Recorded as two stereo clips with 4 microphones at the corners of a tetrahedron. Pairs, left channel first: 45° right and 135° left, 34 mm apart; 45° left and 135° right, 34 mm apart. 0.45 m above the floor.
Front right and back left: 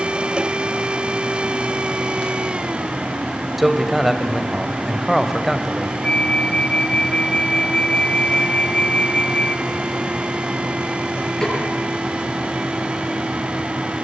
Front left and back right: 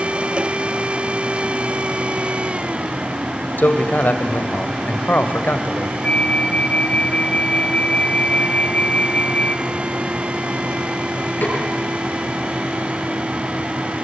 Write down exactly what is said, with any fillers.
Toby got up and went home, and Carl forgot to leave.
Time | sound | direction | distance
3.6 | a man speaking | 50° left | 1.9 m
6.0 | a flute | 5° left | 0.8 m
11.4 | a snare drum | 30° left | 7.5 m